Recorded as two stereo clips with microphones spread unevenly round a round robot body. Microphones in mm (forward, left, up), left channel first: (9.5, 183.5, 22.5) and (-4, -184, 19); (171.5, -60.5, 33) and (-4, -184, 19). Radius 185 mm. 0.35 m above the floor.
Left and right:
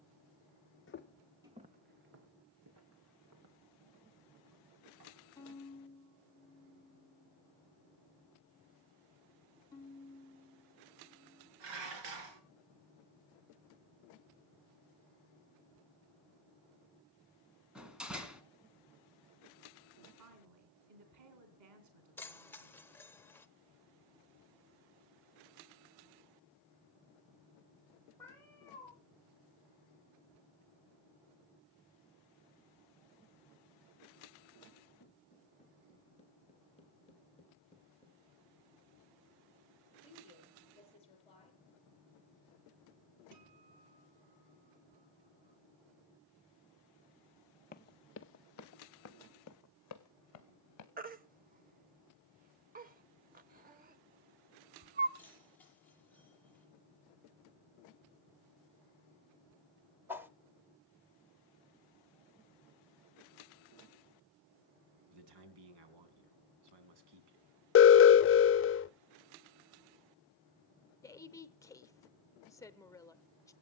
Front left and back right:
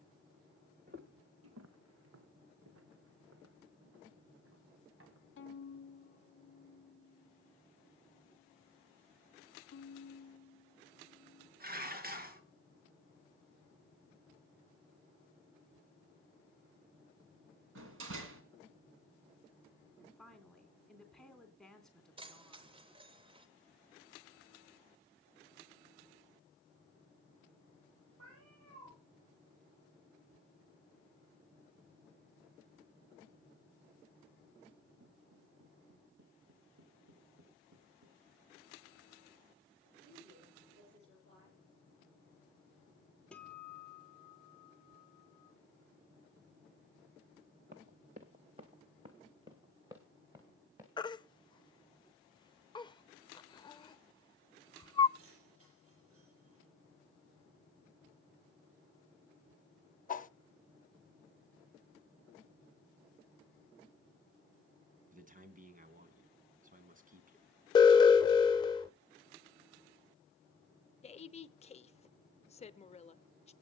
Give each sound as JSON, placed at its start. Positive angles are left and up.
{"t": 0.9, "sound": "footsteps", "azimuth_deg": 145, "distance_m": 0.9}
{"t": 5.4, "sound": "a violin", "azimuth_deg": 5, "distance_m": 0.9}
{"t": 11.6, "sound": "dishes clattering", "azimuth_deg": -100, "distance_m": 3.5}
{"t": 17.8, "sound": "a door slam", "azimuth_deg": 180, "distance_m": 2.0}
{"t": 20.0, "sound": "a woman speaking", "azimuth_deg": -55, "distance_m": 3.0}
{"t": 22.2, "sound": "keys jangling", "azimuth_deg": 170, "distance_m": 0.8}
{"t": 28.2, "sound": "a cat meowing", "azimuth_deg": 170, "distance_m": 9.5}
{"t": 35.0, "sound": "footsteps", "azimuth_deg": 150, "distance_m": 1.5}
{"t": 40.0, "sound": "a woman speaking", "azimuth_deg": 160, "distance_m": 9.5}
{"t": 43.3, "sound": "a guitar", "azimuth_deg": -50, "distance_m": 3.0}
{"t": 47.7, "sound": "running footsteps", "azimuth_deg": 150, "distance_m": 0.5}
{"t": 51.0, "sound": "a baby crying", "azimuth_deg": -35, "distance_m": 0.7}
{"t": 55.2, "sound": "keys jangling", "azimuth_deg": 175, "distance_m": 6.0}
{"t": 60.1, "sound": "a whoosh", "azimuth_deg": -10, "distance_m": 1.0}
{"t": 65.1, "sound": "a man speaking", "azimuth_deg": -100, "distance_m": 3.0}
{"t": 67.8, "sound": "an alarm", "azimuth_deg": 95, "distance_m": 0.8}
{"t": 71.0, "sound": "a woman speaking", "azimuth_deg": 15, "distance_m": 0.9}